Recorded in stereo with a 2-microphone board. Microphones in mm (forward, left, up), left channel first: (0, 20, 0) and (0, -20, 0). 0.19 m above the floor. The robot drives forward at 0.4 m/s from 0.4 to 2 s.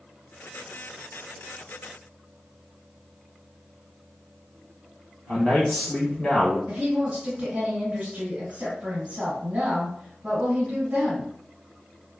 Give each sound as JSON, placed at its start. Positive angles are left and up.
{"t": 5.3, "sound": "a man speaking", "side_deg": 20, "distance_m": 1.4}
{"t": 6.7, "sound": "a woman speaking", "side_deg": -40, "distance_m": 1.5}